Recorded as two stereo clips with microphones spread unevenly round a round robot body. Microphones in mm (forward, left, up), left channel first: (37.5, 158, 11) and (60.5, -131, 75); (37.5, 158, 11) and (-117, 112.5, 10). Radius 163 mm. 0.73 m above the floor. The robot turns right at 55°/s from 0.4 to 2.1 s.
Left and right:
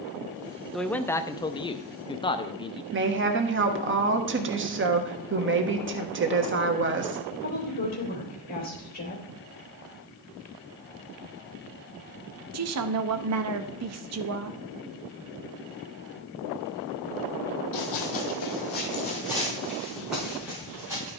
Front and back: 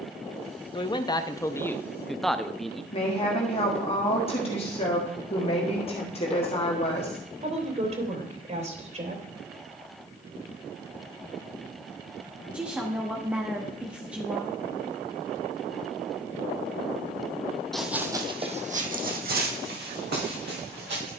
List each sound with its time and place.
0.7 s a man speaking: 30° left, 0.6 m; by 2.8 s 105° left, 0.6 m
2.9 s a woman speaking: 35° right, 1.3 m
7.4 s a woman speaking: 150° left, 3.5 m
12.5 s a woman speaking: 85° right, 0.9 m
17.7 s running footsteps: 105° left, 1.6 m; by 21.1 s 165° right, 5 m